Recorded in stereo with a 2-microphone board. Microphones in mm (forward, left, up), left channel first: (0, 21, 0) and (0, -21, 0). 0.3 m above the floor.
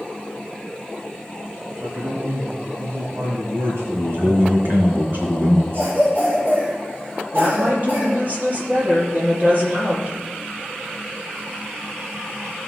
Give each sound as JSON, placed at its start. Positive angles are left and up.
{"t": 1.7, "sound": "a man speaking", "side_deg": -60, "distance_m": 3.5}
{"t": 3.9, "sound": "a man speaking", "side_deg": -55, "distance_m": 3.5}
{"t": 5.7, "sound": "a cough", "side_deg": -50, "distance_m": 7.0}
{"t": 7.3, "sound": "a woman speaking", "side_deg": -45, "distance_m": 6.0}